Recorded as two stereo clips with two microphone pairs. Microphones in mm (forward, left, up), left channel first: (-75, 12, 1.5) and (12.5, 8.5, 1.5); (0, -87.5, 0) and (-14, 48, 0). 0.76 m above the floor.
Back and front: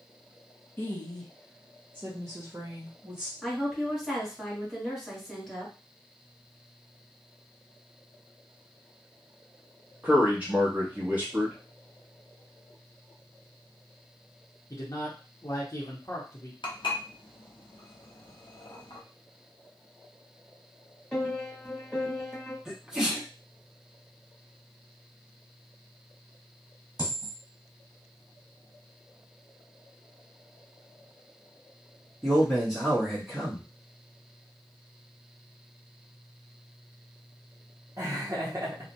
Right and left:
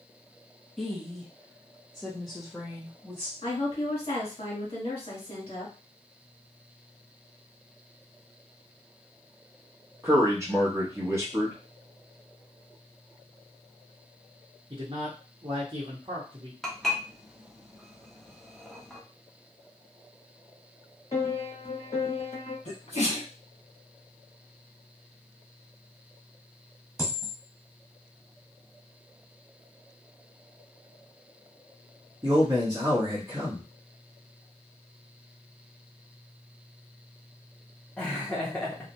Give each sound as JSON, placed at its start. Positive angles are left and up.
{"t": 0.8, "sound": "a woman speaking", "azimuth_deg": -165, "distance_m": 0.8}
{"t": 3.4, "sound": "a woman speaking", "azimuth_deg": -95, "distance_m": 1.5}
{"t": 10.0, "sound": "a man speaking", "azimuth_deg": 50, "distance_m": 1.0}
{"t": 14.7, "sound": "a man speaking", "azimuth_deg": 135, "distance_m": 0.8}
{"t": 16.6, "sound": "dishes clattering", "azimuth_deg": -170, "distance_m": 0.7}
{"t": 21.1, "sound": "a piano", "azimuth_deg": -110, "distance_m": 1.5}
{"t": 22.6, "sound": "a sneeze", "azimuth_deg": -85, "distance_m": 1.2}
{"t": 27.0, "sound": "a dropped coin", "azimuth_deg": -150, "distance_m": 1.3}
{"t": 32.2, "sound": "a man speaking", "azimuth_deg": 100, "distance_m": 1.1}
{"t": 38.0, "sound": "laughter", "azimuth_deg": -10, "distance_m": 0.7}